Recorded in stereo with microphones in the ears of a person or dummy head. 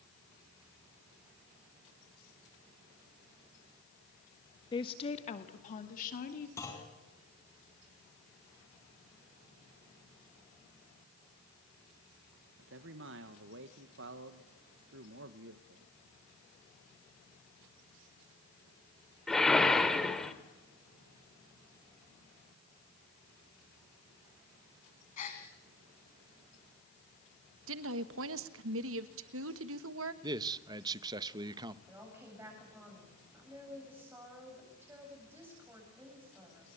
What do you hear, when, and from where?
4.7 s a woman speaking: 25° left (ahead or behind), 1.2 m; by 6.5 s 50° left (ahead or behind), 2.5 m
6.6 s a clunk: 20° left (ahead or behind), 4.5 m
12.6 s a man speaking: 60° right (ahead or behind), 1.4 m
19.3 s a whoosh: 5° left (ahead or behind), 2 m
25.2 s a gasp: 40° left (ahead or behind), 3.5 m
27.7 s a woman speaking: 65° right (ahead or behind), 1.5 m
30.2 s a man speaking: 20° right (ahead or behind), 1.1 m
31.9 s a woman speaking: 10° right (ahead or behind), 8 m